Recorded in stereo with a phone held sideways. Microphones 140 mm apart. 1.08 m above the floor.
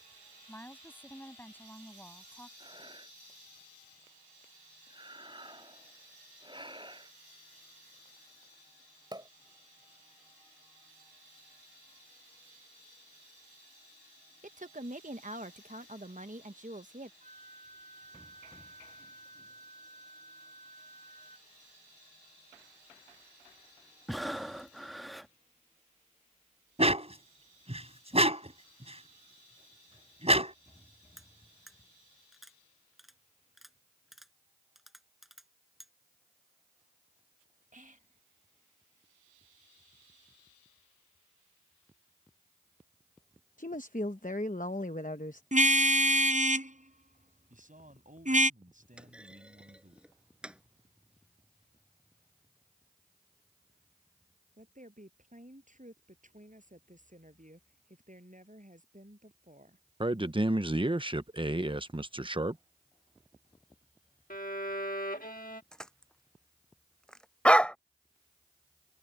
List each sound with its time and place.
0.5 s a woman speaking: 15° left (ahead or behind)
2.6 s breathing: 35° right (ahead or behind)
9.1 s a pop: 30° right (ahead or behind)
14.4 s a woman speaking: 65° right (ahead or behind)
17.2 s a flute: 70° right (ahead or behind)
24.1 s breathing: centre (ahead or behind)
26.8 s a dog barking: 45° right (ahead or behind)
31.2 s cutlery clinking: centre (ahead or behind)
37.7 s whispering: 65° right (ahead or behind)
43.6 s a woman speaking: 70° left (ahead or behind)
45.5 s a car horn: 60° right (ahead or behind)
47.5 s a man speaking: 70° right (ahead or behind)
49.0 s a clunk: 5° right (ahead or behind)
54.6 s a woman speaking: 65° right (ahead or behind)
60.0 s a man speaking: 35° right (ahead or behind)
64.3 s a violin: 85° left
65.7 s crushing: 5° left (ahead or behind)
67.5 s a dog barking: 10° left (ahead or behind)